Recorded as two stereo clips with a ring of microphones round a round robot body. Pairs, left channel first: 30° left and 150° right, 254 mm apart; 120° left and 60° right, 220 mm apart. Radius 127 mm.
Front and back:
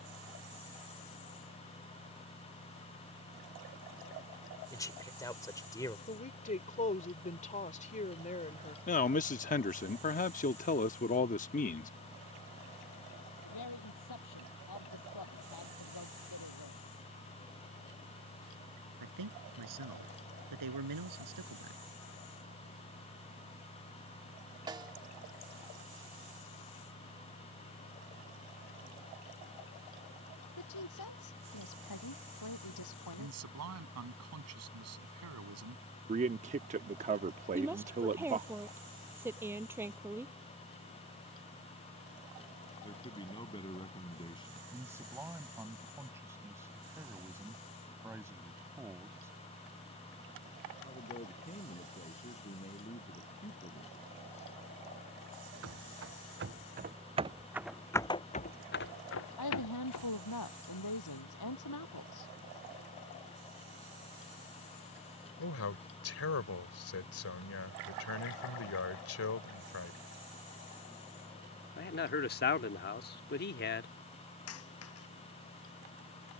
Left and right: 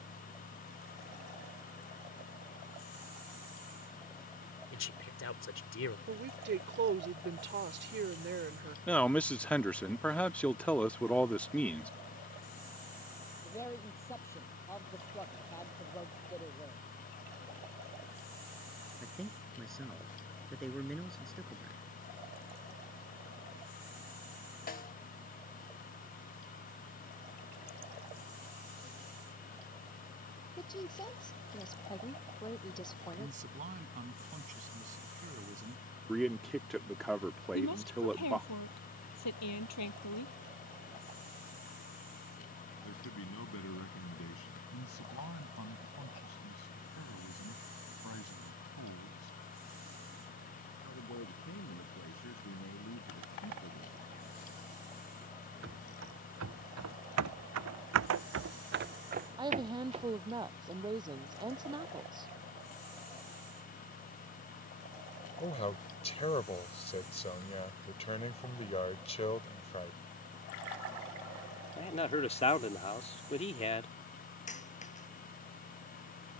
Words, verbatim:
And she picked out such dear... Her weekday clothes had been tossed here and there in her... Now, Missus Henderson, perhaps you'll tell us what all this means. The very inception of the book God provoked bitterly. I think, myself, that they were minnows and stickleback. Fifteen cents? Miss Peggy, slightly disappointed. In sublime unconsciousness of heroism, Brian kicked at the cover plate until it buckled. For it, said Anne tranquilly. There could be no better recommendation. In sublime unconsciousness of heroism, rising holds. Now we'll go to the cream replacers. We may leave to the people one. I have a handful of nuts and raisins and some apples. Oh, how terrible, said Sonia, returning from the yard chilled and frightened. I had not heard a sound in the house, but he had.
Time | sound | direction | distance
4.7 | a man speaking | 105° left | ?
6.1 | a woman speaking | 30° right | ?
8.9 | a man speaking | 40° left | ?
13.4 | a man speaking | 40° left | ?
19.0 | a man speaking | 150° right | ?
24.7 | a snare drum | 145° left | ?
30.6 | a woman speaking | 50° left | ?
33.2 | a man speaking | 120° right | ?
36.1 | a man speaking | 150° right | ?
37.5 | a woman speaking | 130° left | ?
42.8 | a man speaking | 100° left | ?
44.7 | a man speaking | 130° left | ?
50.8 | a man speaking | 95° left | ?
55.6 | running footsteps | 115° right | ?
59.4 | a woman speaking | 10° left | ?
65.4 | a man speaking | 60° left | ?
71.8 | a man speaking | 65° left | ?
74.5 | a dropped coin | 65° left | ?